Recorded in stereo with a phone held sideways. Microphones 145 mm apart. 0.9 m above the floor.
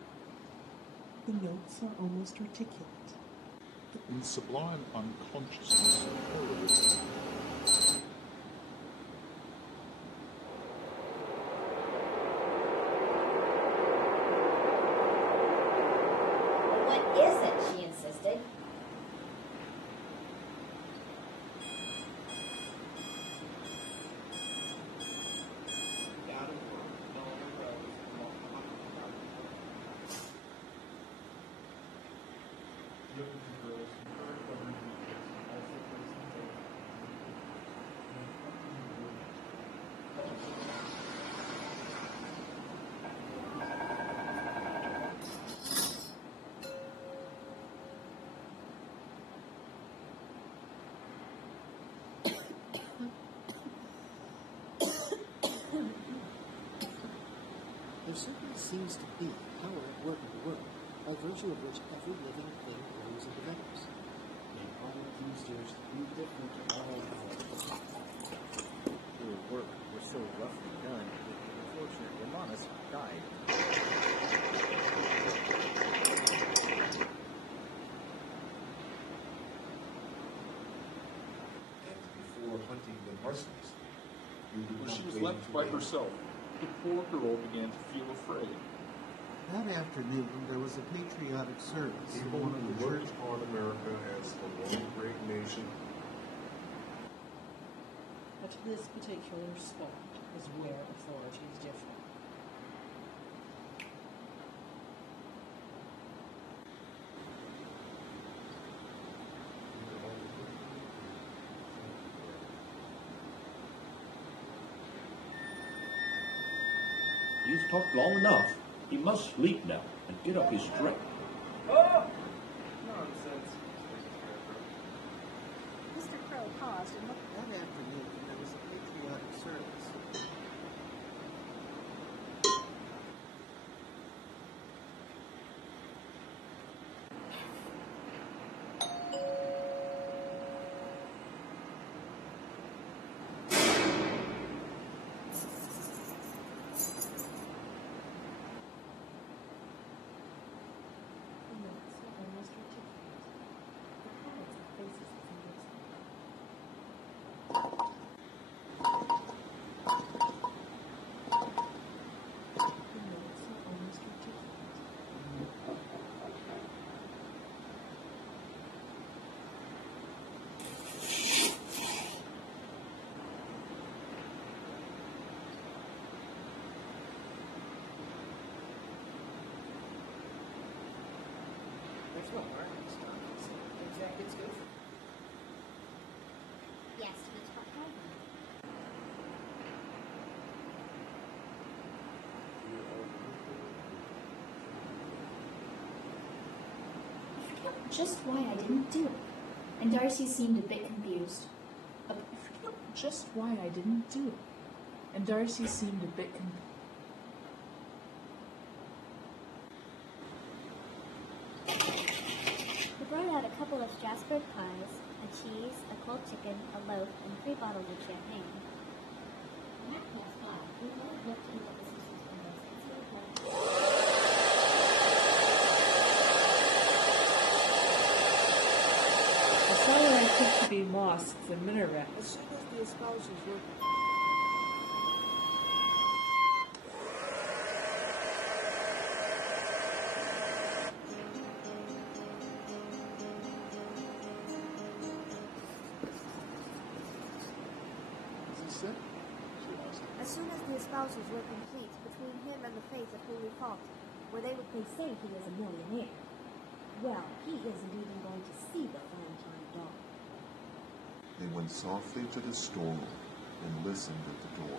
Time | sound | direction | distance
1.3 | a woman speaking | 60° right (ahead or behind) | 1.3 m
4.1 | a man speaking | 50° left (ahead or behind) | 0.6 m
5.7 | an alarm | 30° left (ahead or behind) | 2.5 m
10.4 | a whoosh | 25° right (ahead or behind) | 5 m
16.7 | a woman speaking | 40° left (ahead or behind) | 3 m
21.6 | an alarm clock | 30° right (ahead or behind) | 6.5 m
26.2 | a woman speaking | 60° left (ahead or behind) | 3.5 m
30.1 | a whoosh | 25° left (ahead or behind) | 3.5 m
33.1 | a man speaking | 30° right (ahead or behind) | 5 m
40.1 | a toilet flushing | 5° right (ahead or behind) | 9 m
43.0 | tapping | 5° right (ahead or behind) | 8.5 m
45.2 | cutlery clinking | 5° right (ahead or behind) | 6 m
46.6 | a chime | 75° left (ahead or behind) | 6.5 m
52.2 | a cough | 30° right (ahead or behind) | 0.8 m
58.1 | a man speaking | 35° right (ahead or behind) | 0.6 m
64.5 | a man speaking | 40° right (ahead or behind) | 6.5 m
66.7 | chewing | 20° right (ahead or behind) | 1.6 m
69.2 | a man speaking | 15° right (ahead or behind) | 0.5 m
73.5 | a clap | 50° right (ahead or behind) | 1.4 m
76.0 | dishes clattering | 25° left (ahead or behind) | 1.0 m
81.8 | a man speaking | 5° right (ahead or behind) | 3.5 m
84.8 | a man speaking | 40° left (ahead or behind) | 1.5 m
89.5 | a man speaking | 25° right (ahead or behind) | 1.1 m
92.1 | a man speaking | 15° left (ahead or behind) | 3.5 m
94.7 | a microwave | 55° right (ahead or behind) | 1.0 m
98.4 | a woman speaking | 60° left (ahead or behind) | 1.5 m
103.8 | a finger snap | 5° left (ahead or behind) | 1.7 m
109.7 | a man speaking | 25° right (ahead or behind) | 8 m
115.3 | a flute | 50° left (ahead or behind) | 3.5 m
117.5 | a man speaking | 55° left (ahead or behind) | 1.3 m
120.4 | a shout | 75° left (ahead or behind) | 3.5 m
122.8 | a man speaking | 10° left (ahead or behind) | 4.5 m
126.0 | a woman speaking | 20° left (ahead or behind) | 1.1 m
127.3 | a man speaking | 25° left (ahead or behind) | 1.0 m
130.1 | a cowbell | centre (ahead or behind) | 10 m
132.4 | a cowbell | centre (ahead or behind) | 1.0 m
137.3 | whispering | 70° left (ahead or behind) | 6.5 m
138.8 | a doorbell | 55° left (ahead or behind) | 1.5 m
143.5 | a door slam | centre (ahead or behind) | 7.5 m
145.3 | keys jangling | 20° left (ahead or behind) | 1.1 m
151.5 | a woman speaking | 85° left | 3 m
157.5 | knocking | 30° left (ahead or behind) | 0.6 m
162.9 | a woman speaking | 65° left (ahead or behind) | 1.6 m
165.1 | laughter | 5° right (ahead or behind) | 5.5 m
170.6 | chopping | 45° left (ahead or behind) | 3 m
182.1 | a man speaking | 80° left | 3 m
187.0 | a woman speaking | 70° left (ahead or behind) | 2.5 m
192.6 | a man speaking | 10° right (ahead or behind) | 8.5 m
197.4 | a woman speaking | 55° left (ahead or behind) | 2.5 m
202.3 | a woman speaking | centre (ahead or behind) | 1.2 m
205.6 | a door slam | 5° right (ahead or behind) | 9.5 m
211.7 | crumpling | 55° left (ahead or behind) | 2 m
213.0 | a woman speaking | 45° left (ahead or behind) | 1.5 m
219.8 | a woman speaking | 40° right (ahead or behind) | 6 m
223.4 | a hair dryer | 35° right (ahead or behind) | 0.6 m
229.7 | a woman speaking | 65° left (ahead or behind) | 1.5 m
232.2 | a woman speaking | 40° right (ahead or behind) | 0.8 m
233.8 | a flute | 75° left (ahead or behind) | 1.6 m
236.7 | a hair dryer | 15° right (ahead or behind) | 0.5 m
241.0 | a guitar | 50° left (ahead or behind) | 6 m
245.6 | writing | 15° right (ahead or behind) | 0.9 m
248.5 | a man speaking | 30° right (ahead or behind) | 0.9 m
250.2 | a woman speaking | 20° right (ahead or behind) | 0.8 m
254.7 | a woman speaking | 35° left (ahead or behind) | 1.0 m
261.4 | a man speaking | 25° right (ahead or behind) | 0.7 m